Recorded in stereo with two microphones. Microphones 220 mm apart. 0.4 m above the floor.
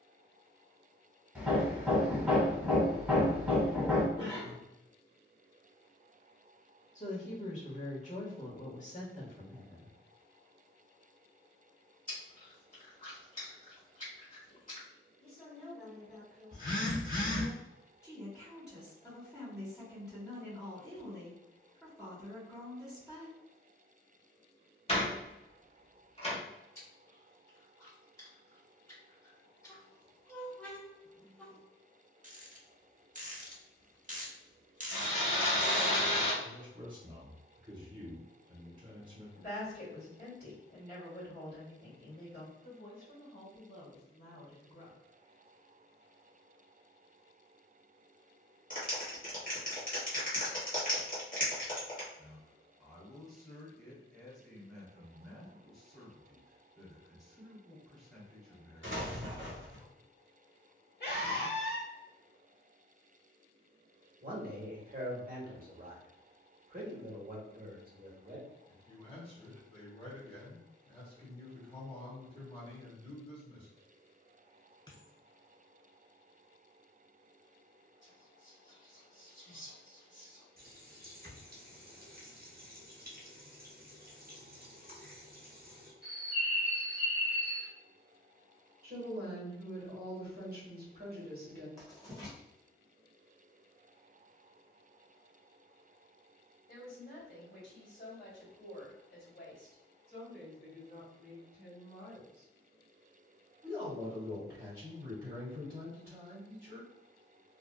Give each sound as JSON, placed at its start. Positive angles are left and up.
{"t": 1.4, "sound": "hammering", "side_deg": -5, "distance_m": 1.0}
{"t": 4.2, "sound": "a cough", "side_deg": 20, "distance_m": 1.2}
{"t": 7.0, "sound": "a woman speaking", "side_deg": 35, "distance_m": 1.2}
{"t": 12.1, "sound": "chewing", "side_deg": 40, "distance_m": 1.7}
{"t": 15.2, "sound": "a woman speaking", "side_deg": 0, "distance_m": 1.4}
{"t": 16.5, "sound": "a phone buzzing", "side_deg": 60, "distance_m": 0.7}
{"t": 18.0, "sound": "a woman speaking", "side_deg": -5, "distance_m": 1.0}
{"t": 24.9, "sound": "a door slam", "side_deg": 25, "distance_m": 1.0}
{"t": 26.8, "sound": "chewing", "side_deg": 15, "distance_m": 1.6}
{"t": 29.7, "sound": "a squeak", "side_deg": 5, "distance_m": 0.5}
{"t": 32.2, "sound": "a rattle", "side_deg": -35, "distance_m": 0.6}
{"t": 34.9, "sound": "sawing", "side_deg": 85, "distance_m": 1.5}
{"t": 36.4, "sound": "a man speaking", "side_deg": -20, "distance_m": 1.2}
{"t": 39.4, "sound": "a woman speaking", "side_deg": 45, "distance_m": 1.6}
{"t": 42.6, "sound": "a woman speaking", "side_deg": 60, "distance_m": 1.7}
{"t": 48.7, "sound": "a clap", "side_deg": 40, "distance_m": 1.3}
{"t": 52.2, "sound": "a man speaking", "side_deg": 0, "distance_m": 1.3}
{"t": 58.8, "sound": "an explosion", "side_deg": -60, "distance_m": 1.0}
{"t": 61.0, "sound": "a scream", "side_deg": 50, "distance_m": 1.2}
{"t": 64.2, "sound": "a man speaking", "side_deg": -40, "distance_m": 0.9}
{"t": 68.7, "sound": "a man speaking", "side_deg": 25, "distance_m": 0.9}
{"t": 74.9, "sound": "a dropped coin", "side_deg": 20, "distance_m": 0.7}
{"t": 78.0, "sound": "whispering", "side_deg": 35, "distance_m": 1.3}
{"t": 80.6, "sound": "a running tap", "side_deg": -45, "distance_m": 0.8}
{"t": 86.0, "sound": "a bird", "side_deg": 0, "distance_m": 1.2}
{"t": 88.8, "sound": "a woman speaking", "side_deg": -45, "distance_m": 1.2}
{"t": 91.8, "sound": "writing", "side_deg": 15, "distance_m": 1.2}
{"t": 96.7, "sound": "a woman speaking", "side_deg": 50, "distance_m": 1.8}
{"t": 100.1, "sound": "a woman speaking", "side_deg": 50, "distance_m": 2.0}
{"t": 103.6, "sound": "a man speaking", "side_deg": -10, "distance_m": 1.5}